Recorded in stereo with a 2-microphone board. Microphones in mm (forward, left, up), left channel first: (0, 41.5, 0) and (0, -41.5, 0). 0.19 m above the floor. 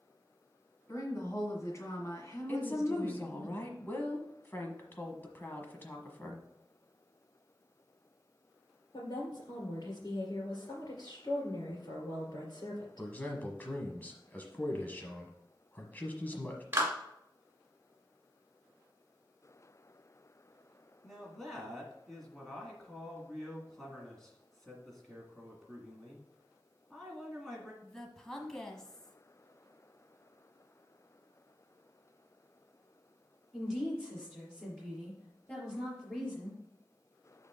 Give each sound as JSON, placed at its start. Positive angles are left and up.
{"t": 0.9, "sound": "a woman speaking", "side_deg": 40, "distance_m": 2.0}
{"t": 2.5, "sound": "a woman speaking", "side_deg": 25, "distance_m": 1.3}
{"t": 8.9, "sound": "a woman speaking", "side_deg": 50, "distance_m": 2.5}
{"t": 13.0, "sound": "a man speaking", "side_deg": 20, "distance_m": 1.0}
{"t": 16.7, "sound": "a clap", "side_deg": -30, "distance_m": 2.0}
{"t": 21.0, "sound": "a man speaking", "side_deg": 5, "distance_m": 1.8}
{"t": 27.8, "sound": "a woman speaking", "side_deg": 10, "distance_m": 1.1}
{"t": 33.5, "sound": "a woman speaking", "side_deg": 10, "distance_m": 4.0}